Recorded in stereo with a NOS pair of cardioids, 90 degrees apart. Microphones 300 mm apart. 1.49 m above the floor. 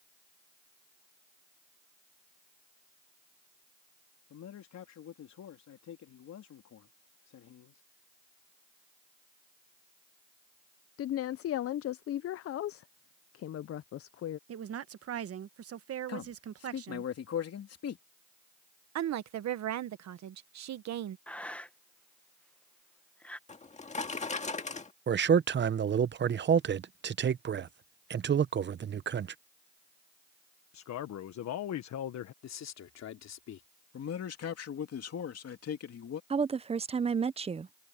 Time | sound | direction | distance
4.3 | a man speaking | 65° left | ?
11.0 | a woman speaking | 55° left | ?
14.5 | a woman speaking | 55° right | ?
16.1 | a man speaking | 55° left | ?
18.9 | a woman speaking | 65° right | ?
21.3 | breathing | 5° left | ?
23.5 | a drawer | 25° left | ?
25.1 | a man speaking | 40° right | ?
30.7 | a man speaking | 70° left | ?
32.4 | a man speaking | 65° left | ?
33.9 | a man speaking | 55° left | ?
36.3 | a woman speaking | 20° right | ?